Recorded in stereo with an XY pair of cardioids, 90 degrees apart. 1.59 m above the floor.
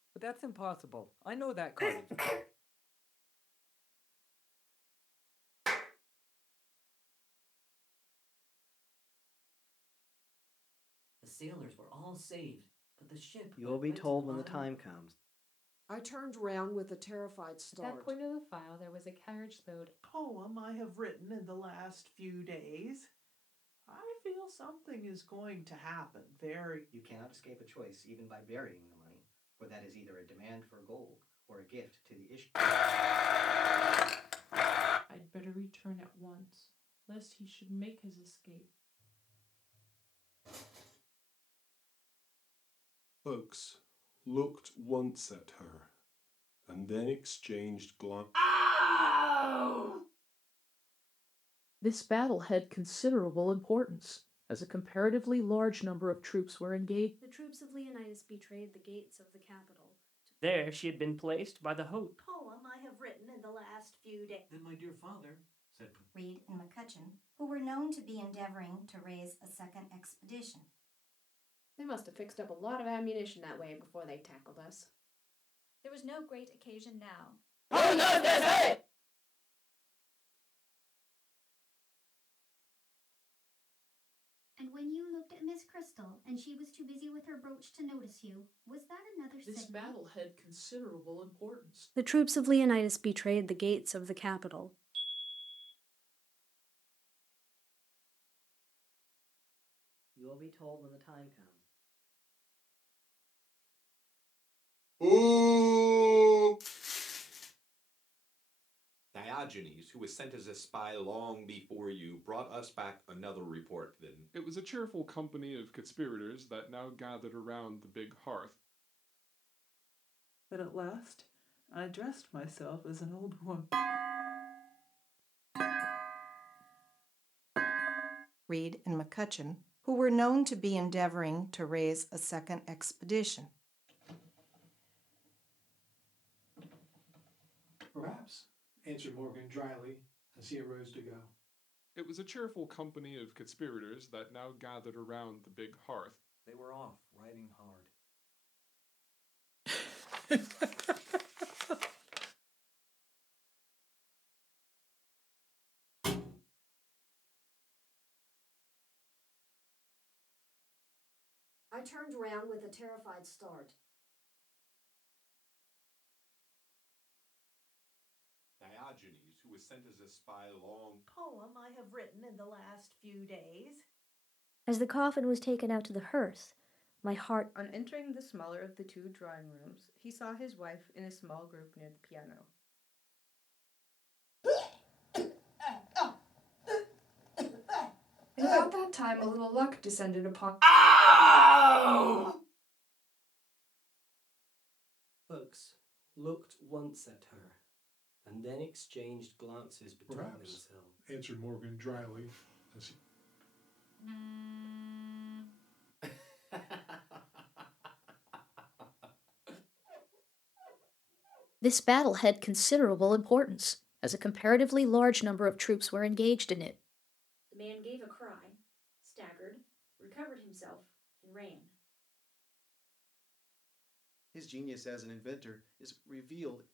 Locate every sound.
0.1 s a man speaking: 50° left, 0.8 m
1.8 s a sneeze: 5° right, 1.2 m
5.7 s a clap: 45° right, 2.5 m
11.2 s a man speaking: 65° right, 3.5 m
13.6 s a man speaking: 20° left, 1.1 m
15.9 s a woman speaking: 5° right, 1.5 m
17.7 s a woman speaking: 10° left, 2 m
20.0 s a woman speaking: 65° right, 2.5 m
26.9 s a man speaking: 70° right, 6.5 m
32.5 s a blender: 60° left, 1.0 m
35.1 s a woman speaking: 20° right, 1.9 m
39.0 s a pop: 60° right, 6 m
43.2 s a man speaking: 30° left, 1.6 m
48.3 s a scream: 50° right, 4 m
51.8 s a woman speaking: 10° left, 0.5 m
57.2 s a woman speaking: 25° right, 2 m
60.4 s a man speaking: 35° right, 1.2 m
62.2 s a woman speaking: 55° right, 5.5 m
64.5 s a man speaking: 60° right, 7 m
66.1 s a woman speaking: 50° right, 5 m
71.8 s a woman speaking: 15° left, 2.5 m
75.8 s a woman speaking: 60° left, 1.9 m
77.7 s a shout: 15° left, 0.7 m
84.6 s a woman speaking: 55° right, 6 m
89.4 s a woman speaking: 50° right, 3 m
92.0 s a woman speaking: 50° right, 0.6 m
94.9 s a chime: 55° right, 6 m
100.2 s a man speaking: 60° right, 1.3 m
105.0 s a shout: 50° right, 4.5 m
106.6 s an explosion: 40° left, 1.3 m
109.1 s a man speaking: 55° right, 2.5 m
114.3 s a man speaking: 35° right, 1.0 m
120.5 s a woman speaking: 50° left, 1.7 m
123.7 s a clunk: 65° right, 0.5 m
128.5 s a woman speaking: 35° right, 0.9 m
133.9 s a drawer: 70° right, 7.5 m
137.9 s a man speaking: 55° right, 4.5 m
142.0 s a man speaking: 40° left, 1.1 m
146.5 s a man speaking: 70° left, 1.7 m
149.7 s a giggle: 30° right, 0.5 m
156.0 s a thud: 45° right, 4.5 m
161.7 s a woman speaking: 55° right, 5.5 m
168.6 s a man speaking: 70° right, 4 m
171.1 s a woman speaking: 25° right, 3.5 m
174.7 s a woman speaking: 5° right, 0.7 m
177.6 s a woman speaking: 40° left, 1.4 m
184.4 s a shout: 30° left, 3.5 m
188.4 s a woman speaking: 60° right, 4 m
190.6 s a scream: 65° right, 3 m
195.3 s a man speaking: 60° right, 2 m
200.1 s a man speaking: 35° right, 1.8 m
201.9 s a phone buzzing: 70° right, 3 m
206.0 s laughter: 35° right, 2.5 m
209.8 s a squeak: 70° right, 4 m
211.6 s a woman speaking: 35° left, 0.6 m
217.5 s a woman speaking: 50° right, 4.5 m
224.3 s a man speaking: 5° right, 1.6 m